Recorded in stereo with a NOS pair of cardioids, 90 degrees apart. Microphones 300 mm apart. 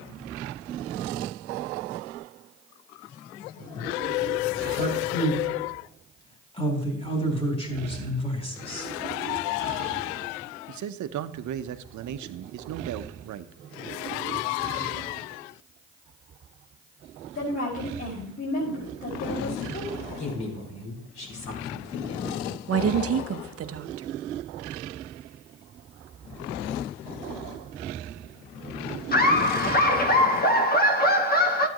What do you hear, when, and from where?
4.8 s a man speaking: 25° left, 3.5 m
10.7 s a man speaking: 70° right, 0.9 m
17.4 s a woman speaking: 50° left, 5.5 m
20.1 s a woman speaking: 60° left, 5 m
22.7 s a woman speaking: 50° right, 1.0 m
29.1 s laughter: 30° left, 1.6 m